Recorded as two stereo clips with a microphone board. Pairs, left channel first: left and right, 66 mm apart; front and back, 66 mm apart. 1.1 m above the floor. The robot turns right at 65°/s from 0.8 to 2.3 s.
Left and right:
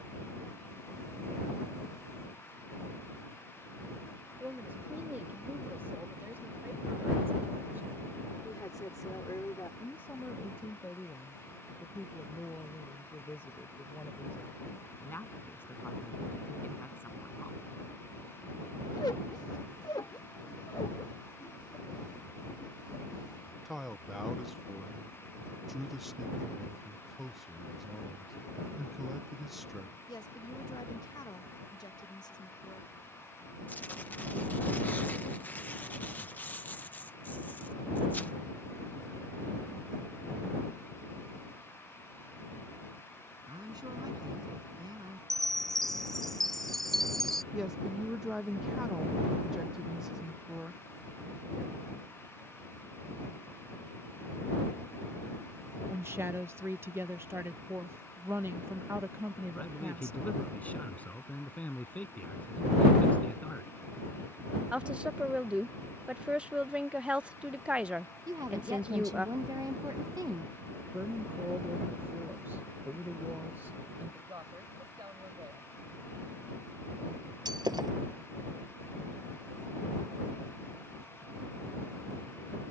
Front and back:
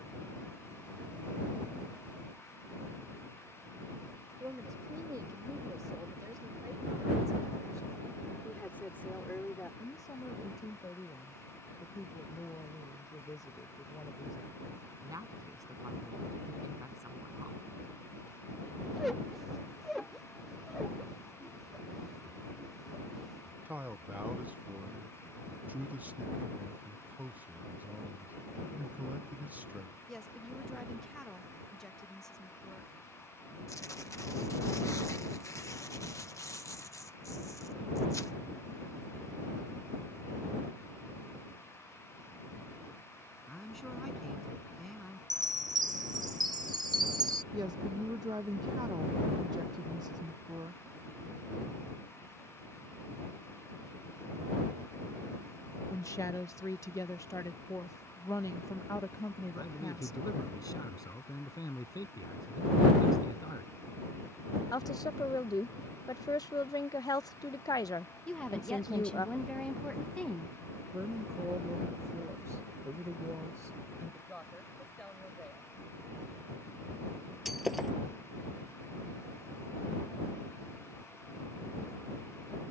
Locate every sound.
4.4 s a woman speaking: 150° right
8.4 s a woman speaking: 60° left
9.8 s a woman speaking: 30° left
15.0 s a woman speaking: 150° left
18.9 s a squeak: 90° left
23.6 s a man speaking: 175° right
30.1 s a woman speaking: 80° left
33.7 s tearing paper: 30° left
43.5 s a man speaking: 85° right
45.3 s a chime: 175° left
47.5 s a woman speaking: 170° right
55.9 s a woman speaking: 35° right
59.5 s a man speaking: 25° left
64.7 s a woman speaking: 15° right
68.3 s a woman speaking: 75° right
70.9 s a woman speaking: 145° right
74.3 s a woman speaking: 80° right
77.5 s breaking glass: 90° right